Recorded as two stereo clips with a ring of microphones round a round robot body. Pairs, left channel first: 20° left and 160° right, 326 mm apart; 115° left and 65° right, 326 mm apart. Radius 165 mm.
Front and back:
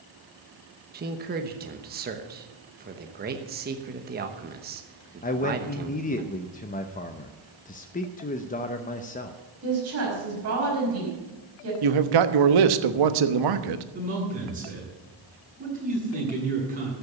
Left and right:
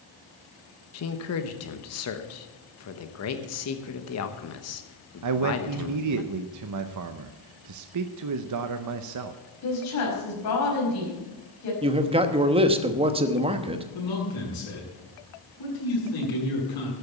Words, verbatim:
She encouraged him to search for the great secret of the alchemists. I went immediately to my farmer to speak to his daughter myself. His chest is broad and deep. Yet you have got your list of what's in the market. The monkman said, "What do you think in your company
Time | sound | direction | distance
0.9 | a man speaking | 145° left | 1.1 m
5.2 | a man speaking | 40° right | 0.7 m
9.6 | a woman speaking | 155° left | 5 m
11.8 | a man speaking | 140° right | 1.0 m
13.9 | a man speaking | 135° left | 7.5 m